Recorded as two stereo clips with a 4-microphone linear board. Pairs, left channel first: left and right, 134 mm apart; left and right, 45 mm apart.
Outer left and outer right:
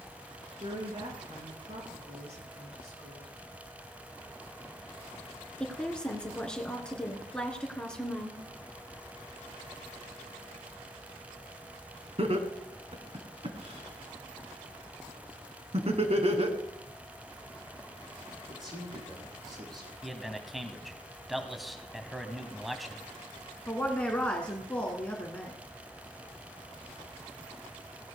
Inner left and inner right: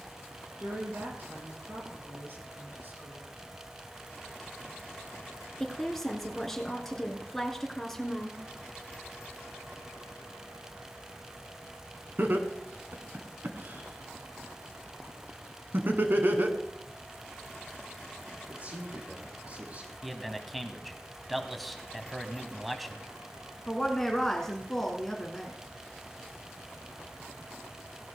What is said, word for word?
During that time, I probably was at school. A clear sense of what she ought to do flashed across her mind. He had been at Cambridge, doubtless had heard Newton lecture. For one may rise and fall the other may.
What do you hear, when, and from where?
0.6 s a woman speaking: 55° right (ahead or behind), 5.5 m
5.6 s a woman speaking: 5° left (ahead or behind), 3 m
12.2 s laughter: 50° right (ahead or behind), 2.5 m
18.5 s a man speaking: 35° right (ahead or behind), 7.5 m
20.0 s a man speaking: centre (ahead or behind), 1.6 m
23.7 s a woman speaking: 10° left (ahead or behind), 2 m